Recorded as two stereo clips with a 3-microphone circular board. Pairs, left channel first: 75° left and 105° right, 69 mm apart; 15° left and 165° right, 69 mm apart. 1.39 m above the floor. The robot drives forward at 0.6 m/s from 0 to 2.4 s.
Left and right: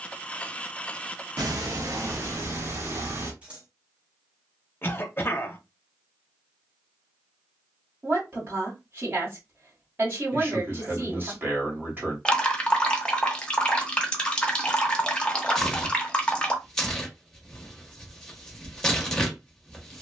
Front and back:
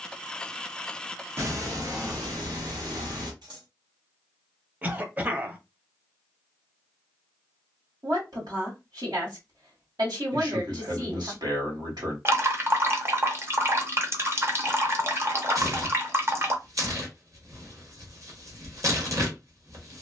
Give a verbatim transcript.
What, papa? She asked, and she He shook wondered his to head in see how. despair and returned.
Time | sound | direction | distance
1.4 | ticking | 125° right | 0.8 m
3.4 | scissors | 175° right | 1.4 m
4.8 | a cough | 130° left | 0.7 m
8.0 | a woman speaking | 165° right | 1.5 m
10.3 | a man speaking | 165° right | 1.5 m
12.2 | dripping | 145° left | 0.6 m
15.6 | tearing paper | 155° left | 0.9 m